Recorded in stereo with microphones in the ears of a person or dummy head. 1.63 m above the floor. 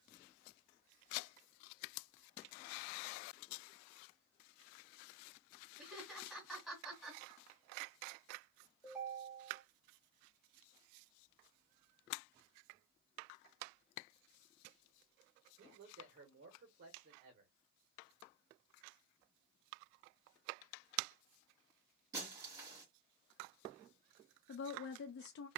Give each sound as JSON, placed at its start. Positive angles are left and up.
{"t": 5.8, "sound": "laughter", "side_deg": 0, "distance_m": 3.0}
{"t": 8.8, "sound": "a ringtone", "side_deg": -5, "distance_m": 3.0}
{"t": 15.6, "sound": "a man speaking", "side_deg": -50, "distance_m": 1.5}
{"t": 22.1, "sound": "breaking glass", "side_deg": -20, "distance_m": 1.9}
{"t": 24.5, "sound": "a woman speaking", "side_deg": 60, "distance_m": 0.6}